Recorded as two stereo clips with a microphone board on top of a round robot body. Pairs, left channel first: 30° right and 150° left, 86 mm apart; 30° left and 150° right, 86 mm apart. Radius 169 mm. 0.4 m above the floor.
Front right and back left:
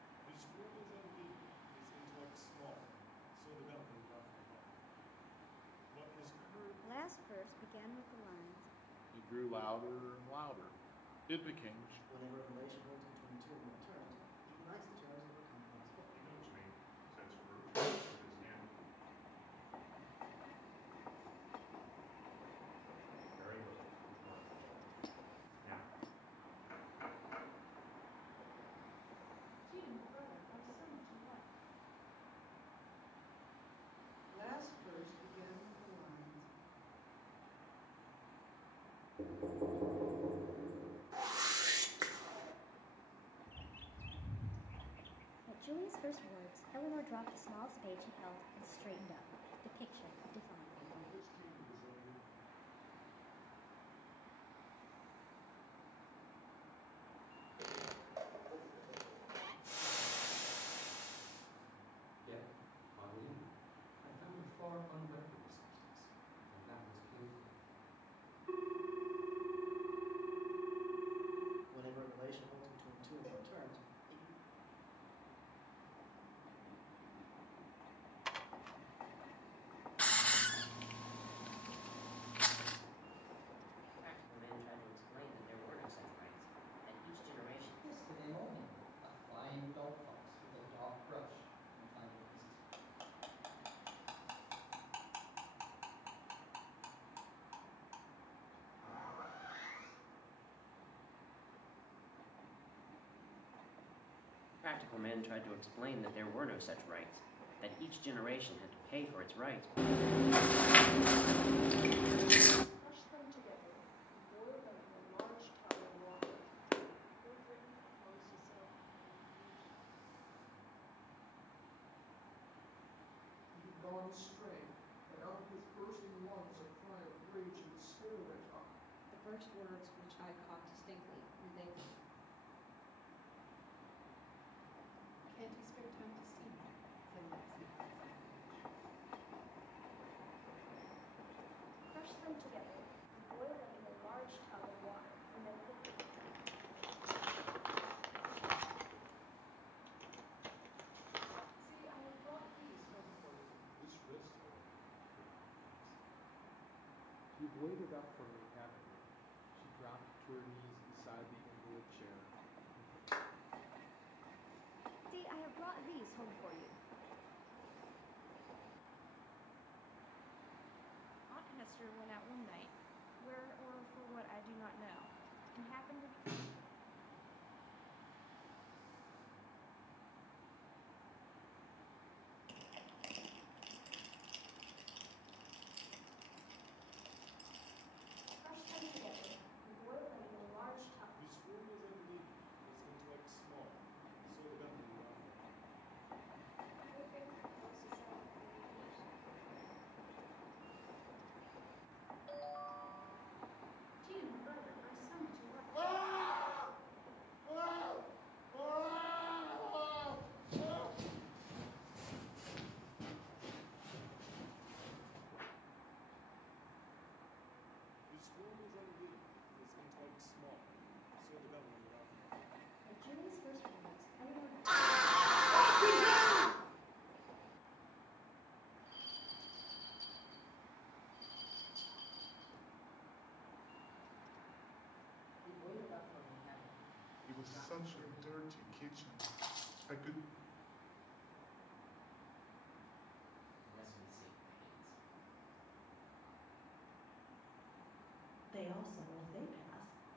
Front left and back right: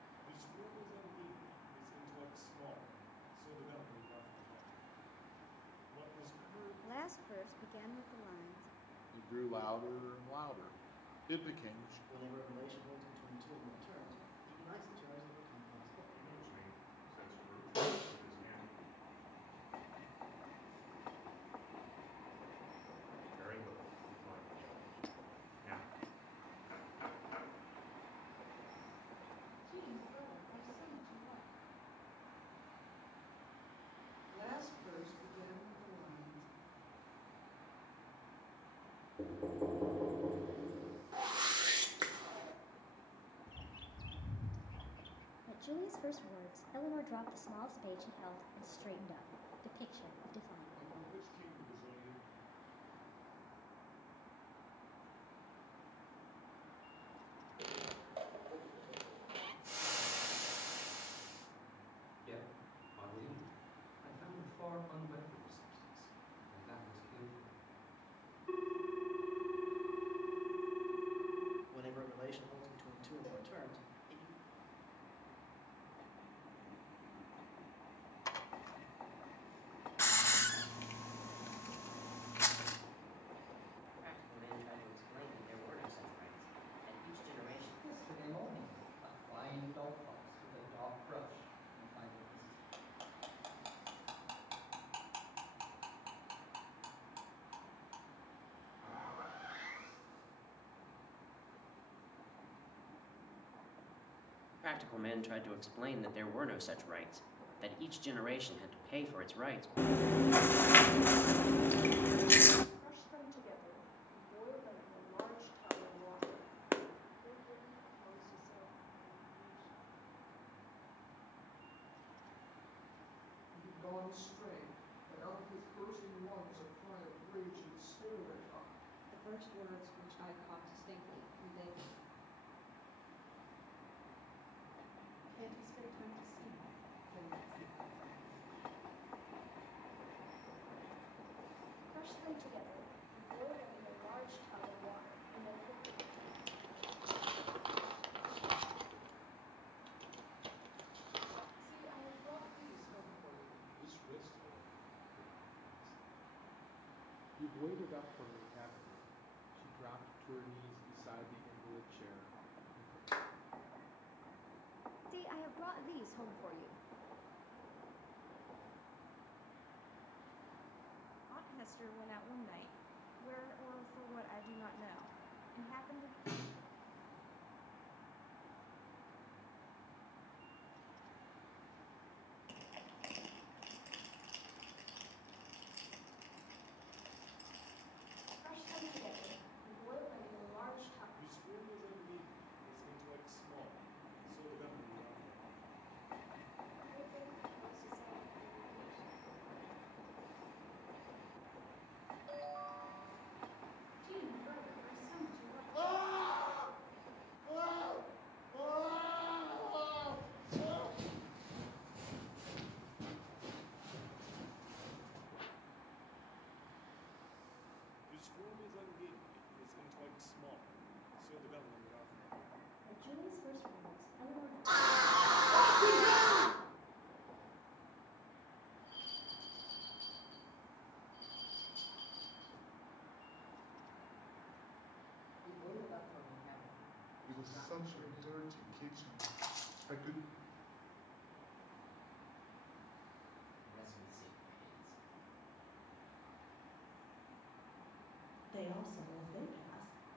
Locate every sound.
0.2 s a man speaking: 125° right, 3.5 m
6.8 s a woman speaking: 5° left, 0.8 m
9.1 s a man speaking: 25° left, 1.1 m
12.1 s a man speaking: 170° right, 3.5 m
16.1 s a man speaking: 65° left, 6 m
17.8 s a snare drum: 35° left, 7 m
23.4 s a man speaking: 135° left, 2 m
25.0 s a squeak: 45° right, 0.6 m
26.7 s knocking: 25° left, 4.5 m
29.7 s a woman speaking: 30° left, 6 m
34.3 s a woman speaking: 155° right, 4 m
39.2 s knocking: 140° left, 1.4 m
41.1 s a whoosh: 175° right, 1.4 m
43.5 s a bird: 25° left, 0.8 m
45.5 s a woman speaking: 15° left, 1.2 m
50.8 s a man speaking: 175° right, 6.5 m
57.6 s a squeak: 160° right, 0.5 m
59.6 s frying: 90° right, 3 m
62.2 s a man speaking: 105° left, 5.5 m
68.5 s a ringtone: 110° left, 0.7 m
71.7 s a man speaking: 120° left, 2.5 m
73.2 s a cowbell: 45° left, 5.5 m
78.2 s dishes clattering: 65° left, 0.8 m
80.0 s a hiss: 25° left, 1.3 m
84.0 s a man speaking: 90° right, 4.5 m
87.8 s a man speaking: 145° left, 3 m
92.7 s cutlery clinking: 150° right, 2.5 m
98.8 s a zipper: 85° right, 4 m
104.6 s a man speaking: 60° right, 1.5 m
109.8 s chewing: 15° left, 0.6 m
112.8 s a woman speaking: 15° right, 2.5 m
115.2 s a clap: 100° right, 0.8 m
117.2 s a woman speaking: 65° left, 2 m
123.5 s a woman speaking: 90° left, 6.5 m
129.1 s a woman speaking: 120° right, 1.7 m
131.8 s a snare drum: straight behind, 1.8 m
135.3 s a woman speaking: 115° right, 5 m
141.9 s a woman speaking: 140° right, 3 m
145.8 s crumpling: 145° right, 0.7 m
151.6 s a woman speaking: 150° right, 6 m
153.8 s a man speaking: 150° right, 4 m
157.4 s a man speaking: 90° right, 1.1 m
163.1 s a clap: 5° left, 1.7 m
165.1 s a woman speaking: 5° left, 0.8 m
171.3 s a woman speaking: 30° left, 1.3 m
176.3 s a snare drum: 85° left, 3.5 m
182.5 s crushing: 145° left, 0.6 m
188.4 s a woman speaking: 95° left, 5.5 m
191.2 s a man speaking: 170° left, 3.5 m
196.9 s a woman speaking: 110° right, 4 m
202.3 s a ringtone: 105° right, 1.5 m
204.0 s a woman speaking: 130° right, 5.5 m
205.7 s a scream: 35° left, 4 m
209.9 s running footsteps: 135° left, 1.8 m; by 215.2 s 95° right, 5.5 m
215.3 s a whoosh: 35° left, 0.6 m
218.1 s a man speaking: 125° left, 1.3 m
222.8 s a woman speaking: 95° right, 4.5 m
224.7 s a scream: 135° right, 2.5 m
228.8 s a rattle: 95° left, 7 m
235.4 s a man speaking: 25° left, 3 m
237.3 s a man speaking: 120° right, 2 m
239.2 s a splash: 10° right, 1.4 m
243.6 s a man speaking: 95° left, 6.5 m
248.5 s a woman speaking: 45° left, 2.5 m